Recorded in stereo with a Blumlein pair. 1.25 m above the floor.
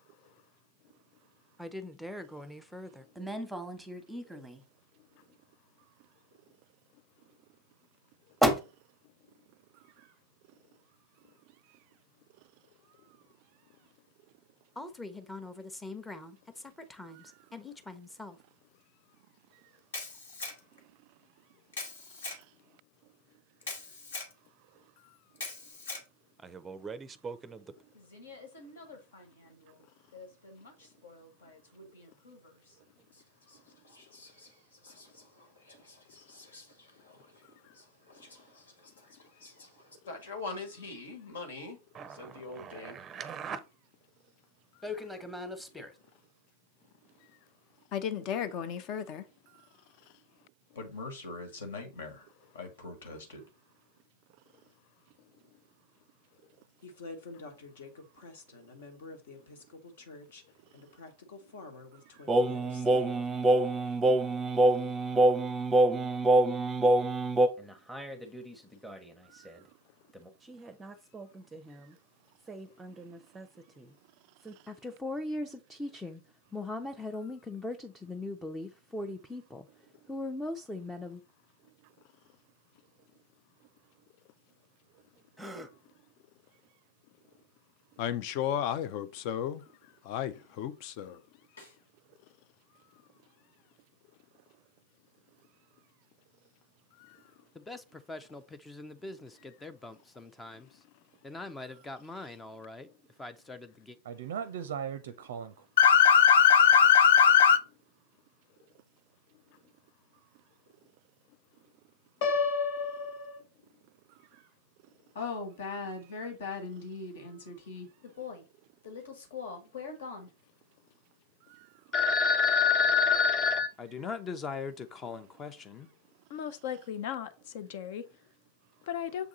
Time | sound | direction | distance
1.6 | a woman speaking | straight ahead | 0.7 m
3.1 | a woman speaking | straight ahead | 1.2 m
8.4 | a door slam | 10° left | 1.2 m
14.8 | a woman speaking | 10° left | 0.9 m
19.9 | a camera shutter | 60° left | 1.5 m
26.4 | a man speaking | 15° right | 0.6 m
27.9 | a woman speaking | 65° left | 1.8 m
33.1 | whispering | 70° left | 1.8 m
40.1 | a man speaking | 65° left | 1.7 m
42.0 | a zipper | 20° right | 0.6 m
44.8 | a man speaking | 5° left | 1.3 m
47.9 | a woman speaking | 40° left | 0.7 m
50.8 | a man speaking | 60° left | 1.7 m
56.8 | a woman speaking | 60° left | 1.3 m
62.3 | singing | 15° right | 0.8 m
67.6 | a man speaking | 5° left | 1.0 m
70.4 | a woman speaking | 10° right | 0.7 m
74.7 | a woman speaking | 5° left | 0.6 m
85.4 | a gasp | straight ahead | 1.0 m
88.0 | a man speaking | 45° left | 0.6 m
91.6 | a snare drum | 70° left | 2 m
97.5 | a man speaking | 10° left | 0.5 m
104.0 | a man speaking | 60° right | 0.5 m
105.8 | an alarm | 60° left | 0.5 m
112.2 | a piano | 55° left | 1.6 m
115.2 | a woman speaking | 60° left | 1.7 m
118.0 | a woman speaking | 60° left | 1.6 m
121.9 | a phone ringing | 30° left | 0.6 m
123.8 | a man speaking | 25° left | 0.8 m
126.3 | a woman speaking | 50° left | 0.7 m